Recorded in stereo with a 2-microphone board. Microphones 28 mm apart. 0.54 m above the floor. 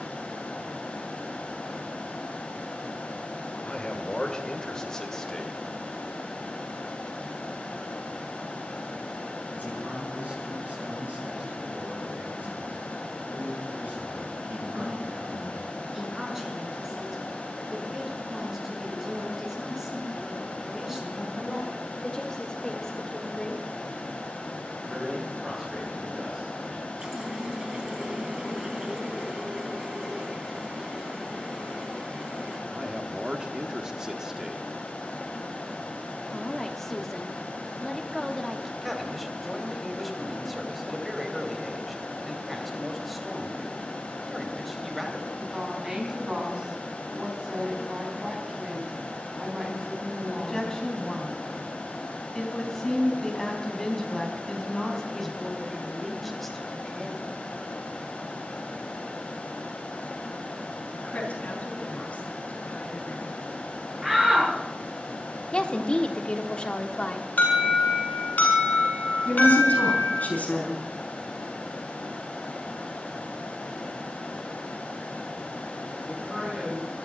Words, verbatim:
I have large interests at stake. Interests at stake. All right, Susan. Let it go that I... Cavendish joined the English Marine Service at a very early age and passed most stormily, during which he rapidly... Uh, Ain't boss. What said if I white kids? I might give them the Objection one. It would seem that the active intellect is not... Is ordered allegiance to her head. I crept out of the house to hide a grin. Yes, indeed, the beautiful shall reply. You mustn't talk, she said. Ricardo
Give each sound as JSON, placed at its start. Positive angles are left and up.
{"t": 3.6, "sound": "a man speaking", "side_deg": 35, "distance_m": 2.0}
{"t": 9.5, "sound": "a man speaking", "side_deg": -55, "distance_m": 7.0}
{"t": 15.9, "sound": "a woman speaking", "side_deg": -10, "distance_m": 5.5}
{"t": 22.0, "sound": "a woman speaking", "side_deg": 25, "distance_m": 1.9}
{"t": 24.8, "sound": "a man speaking", "side_deg": -10, "distance_m": 9.0}
{"t": 27.0, "sound": "a running tap", "side_deg": -40, "distance_m": 2.5}
{"t": 32.7, "sound": "a man speaking", "side_deg": -25, "distance_m": 0.9}
{"t": 36.3, "sound": "a woman speaking", "side_deg": 15, "distance_m": 1.1}
{"t": 38.8, "sound": "a man speaking", "side_deg": -5, "distance_m": 2.5}
{"t": 45.4, "sound": "a woman speaking", "side_deg": -20, "distance_m": 5.0}
{"t": 50.3, "sound": "a woman speaking", "side_deg": 15, "distance_m": 4.0}
{"t": 55.1, "sound": "a woman speaking", "side_deg": -5, "distance_m": 2.5}
{"t": 60.9, "sound": "a woman speaking", "side_deg": 55, "distance_m": 5.0}
{"t": 64.0, "sound": "a shout", "side_deg": -5, "distance_m": 6.5}
{"t": 65.5, "sound": "a woman speaking", "side_deg": 35, "distance_m": 1.4}
{"t": 67.4, "sound": "an alarm", "side_deg": 65, "distance_m": 7.5}
{"t": 69.2, "sound": "a woman speaking", "side_deg": 60, "distance_m": 5.5}
{"t": 76.0, "sound": "a man speaking", "side_deg": 0, "distance_m": 9.0}